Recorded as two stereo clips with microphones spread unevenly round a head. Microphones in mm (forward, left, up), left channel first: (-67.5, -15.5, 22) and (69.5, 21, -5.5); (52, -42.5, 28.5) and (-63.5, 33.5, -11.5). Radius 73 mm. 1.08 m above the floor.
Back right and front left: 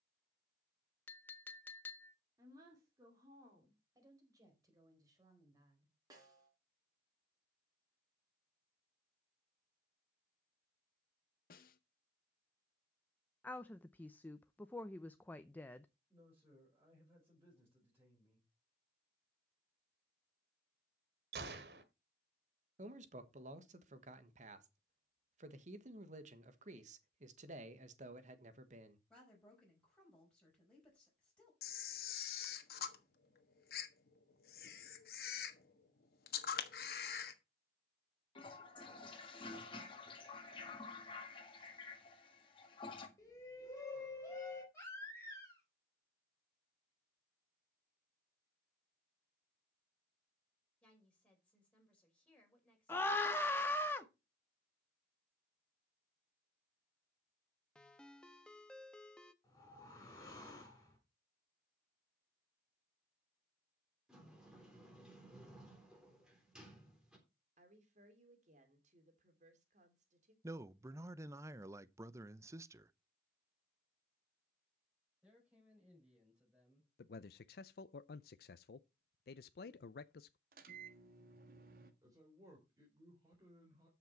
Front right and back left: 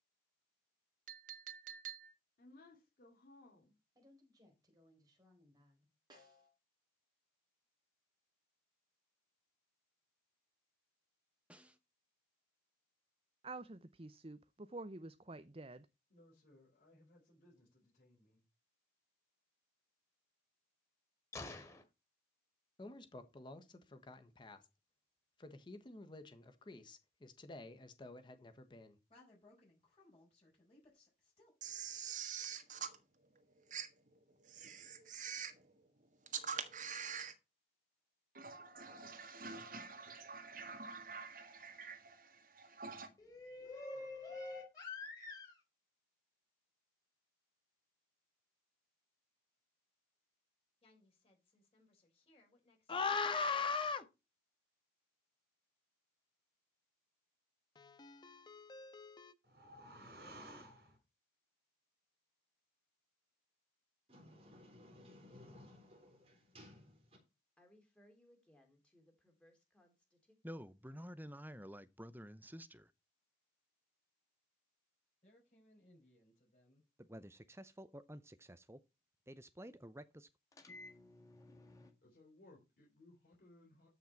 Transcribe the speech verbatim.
I must go home. I don't object to going to Schlangenbad. Out of the pea soup before he was quite dead. No, sir, I have had some business that detained me. Homer's book belongs to the forgotten past, for the heathen religion of Greece is today as though it had never been. Rather broken and crumbled, certainly, but still. Yanni said since numbers are here, what next? Ah! I refer you again to the perverse constitution. No, Bernard and I are like brother and sister. There came an Indian to them. But whether successful or unsuccessful, they displayed a reckless... As I worked, it grew hotter and hotter.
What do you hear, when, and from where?
1.1 s a clink: 120° left, 0.7 m
2.4 s a woman speaking: 50° right, 2.5 m
4.0 s a woman speaking: 80° left, 4 m
6.1 s a snare drum: 80° left, 4 m
11.5 s a snare drum: 135° right, 1.0 m
13.4 s a woman speaking: 115° left, 0.6 m
16.1 s a man speaking: 55° right, 6 m
21.3 s a gunshot: 25° left, 1.5 m
22.8 s a man speaking: 30° left, 1.4 m
29.1 s a woman speaking: 80° right, 5 m
31.6 s a camera shutter: 175° left, 1.4 m
38.4 s a toilet flushing: 140° left, 1.8 m
43.2 s a shout: 95° right, 5 m
44.7 s a baby crying: 90° right, 6 m
50.8 s a woman speaking: 85° right, 6 m
52.9 s a scream: 90° right, 1.6 m
57.8 s a ringtone: 85° right, 0.7 m
59.4 s a whoosh: 125° left, 5 m
64.1 s a sliding door: 100° left, 3.5 m
67.6 s a woman speaking: 50° left, 3 m
70.4 s a man speaking: 80° left, 0.6 m
75.2 s a man speaking: 65° right, 6 m
77.0 s a man speaking: 150° right, 0.5 m
80.5 s a microwave: 35° left, 1.6 m
82.0 s a man speaking: 50° right, 3.5 m